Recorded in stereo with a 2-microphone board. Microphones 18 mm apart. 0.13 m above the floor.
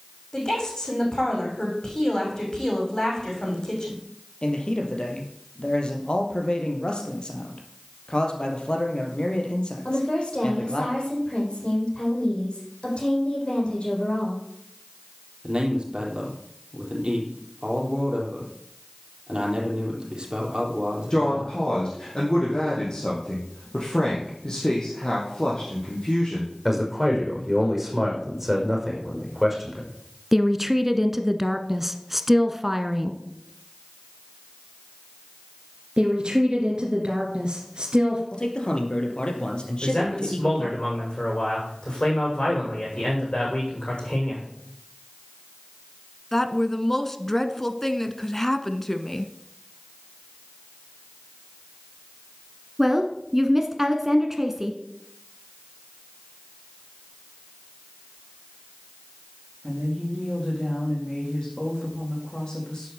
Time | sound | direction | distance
0.3 | a woman speaking | 35° left (ahead or behind) | 6.5 m
4.4 | a man speaking | 50° left (ahead or behind) | 3 m
9.8 | a woman speaking | 60° left (ahead or behind) | 6.5 m
15.4 | a man speaking | 45° right (ahead or behind) | 4.5 m
21.1 | a woman speaking | 40° left (ahead or behind) | 4 m
26.6 | a man speaking | 10° right (ahead or behind) | 6 m
30.3 | a woman speaking | 15° right (ahead or behind) | 1.3 m
36.0 | a woman speaking | 45° right (ahead or behind) | 2 m
38.3 | a man speaking | 50° left (ahead or behind) | 3 m
39.8 | a man speaking | 50° left (ahead or behind) | 8 m
46.3 | a woman speaking | 15° left (ahead or behind) | 1.1 m
52.8 | a woman speaking | 15° right (ahead or behind) | 1.2 m
59.6 | a woman speaking | 40° left (ahead or behind) | 7 m